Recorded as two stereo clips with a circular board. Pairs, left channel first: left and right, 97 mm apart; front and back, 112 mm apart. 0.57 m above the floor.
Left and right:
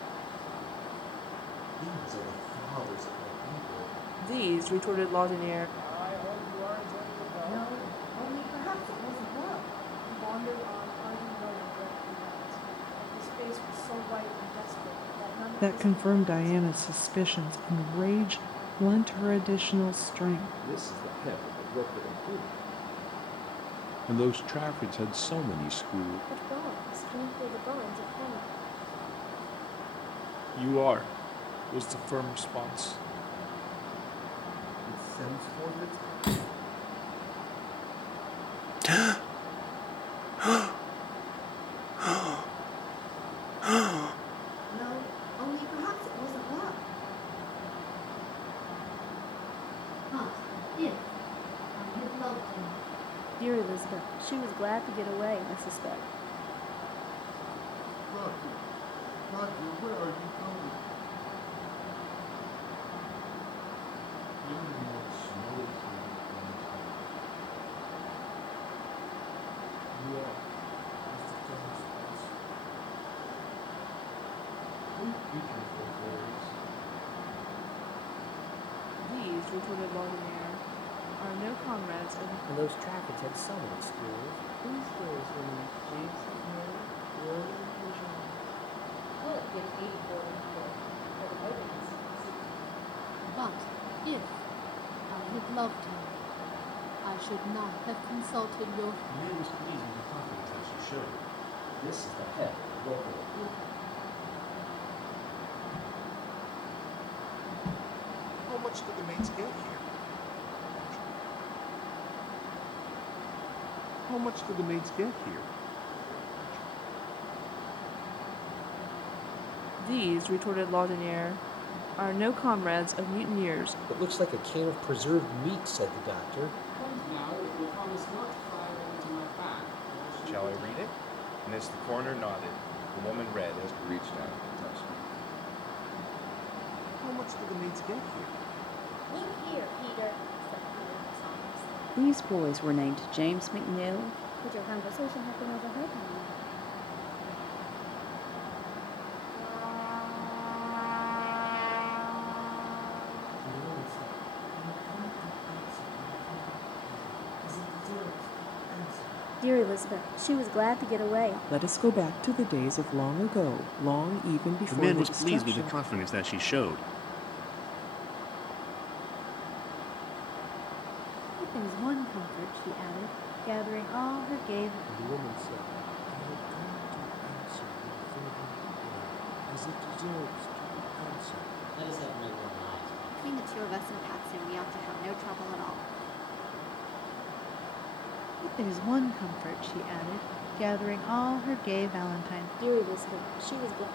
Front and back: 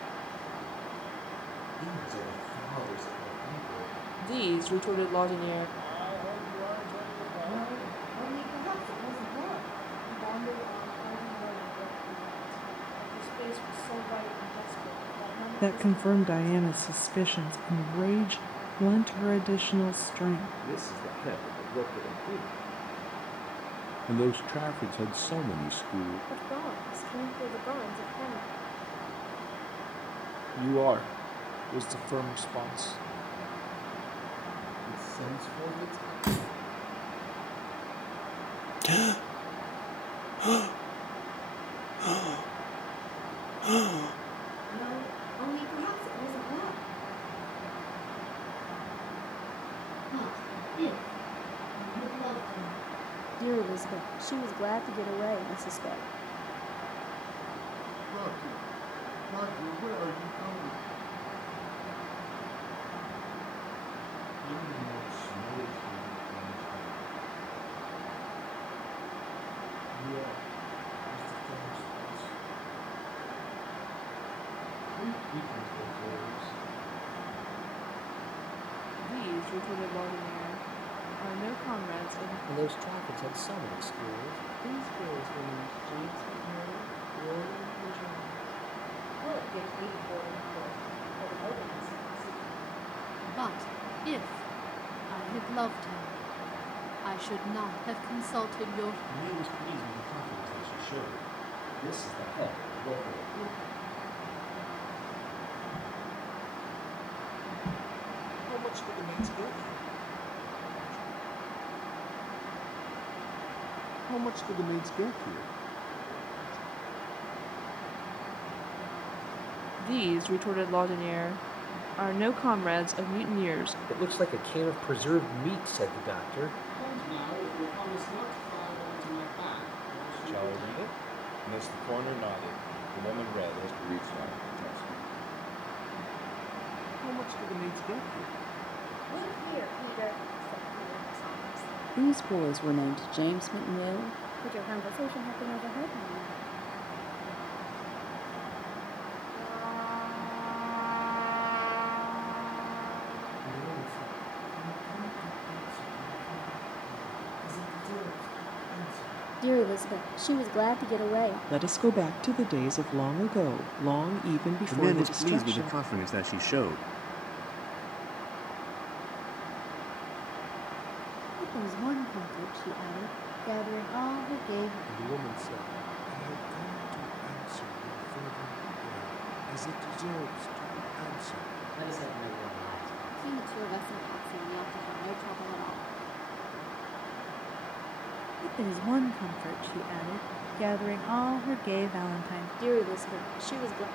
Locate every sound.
1.8 s a man speaking: 30° right, 7 m
4.2 s a woman speaking: 30° right, 1.2 m
5.8 s a man speaking: 145° right, 3 m
7.4 s a woman speaking: 140° left, 3.5 m
10.1 s a woman speaking: 35° right, 3.5 m
15.6 s a woman speaking: 40° right, 0.6 m
20.6 s a man speaking: 65° right, 1.7 m
24.1 s a man speaking: 30° left, 0.7 m
26.3 s a woman speaking: 70° right, 2.5 m
30.6 s a man speaking: 170° right, 1.1 m
34.9 s a man speaking: 160° right, 4.5 m
36.2 s a door slam: 120° left, 4.5 m
38.8 s a gasp: 5° right, 0.6 m
44.7 s a woman speaking: 35° left, 6 m
50.1 s a woman speaking: 5° left, 9.5 m
53.4 s a woman speaking: 25° right, 1.0 m
58.1 s a man speaking: 130° left, 6 m
64.4 s a man speaking: 10° right, 9 m
69.9 s a man speaking: 145° left, 5 m
74.9 s a man speaking: 35° left, 10 m
79.0 s a woman speaking: 50° right, 1.1 m
82.5 s a man speaking: 155° left, 1.4 m
84.6 s a woman speaking: 165° right, 1.8 m
89.2 s a woman speaking: 115° left, 3 m
93.4 s a woman speaking: 90° right, 1.2 m
99.1 s a man speaking: 135° left, 5 m
101.8 s a man speaking: 45° right, 8.5 m
105.7 s a whoosh: 5° right, 4 m
108.5 s a man speaking: 5° left, 2 m
114.1 s a man speaking: 20° right, 0.8 m
119.8 s a woman speaking: 120° right, 0.6 m
123.9 s a man speaking: 75° right, 1.5 m
126.7 s a man speaking: 40° left, 6 m
130.3 s a man speaking: straight behind, 2 m
133.8 s a man speaking: 165° right, 1.3 m
137.0 s a man speaking: 115° right, 0.8 m
139.1 s a woman speaking: 60° left, 2.5 m
142.0 s a woman speaking: 15° left, 0.8 m
144.4 s a woman speaking: 110° left, 0.7 m
149.3 s a trumpet: 50° left, 7.5 m
153.4 s a man speaking: 30° left, 7.5 m
159.4 s a woman speaking: 35° right, 0.9 m
161.5 s a woman speaking: 110° left, 0.7 m
164.7 s a man speaking: straight behind, 0.6 m
171.4 s a woman speaking: 30° left, 1.1 m
174.9 s a man speaking: 90° right, 1.1 m
181.8 s a man speaking: 115° left, 8.5 m
183.1 s a woman speaking: 5° left, 1.2 m
188.4 s a woman speaking: 150° left, 0.6 m
192.6 s a woman speaking: 85° right, 1.4 m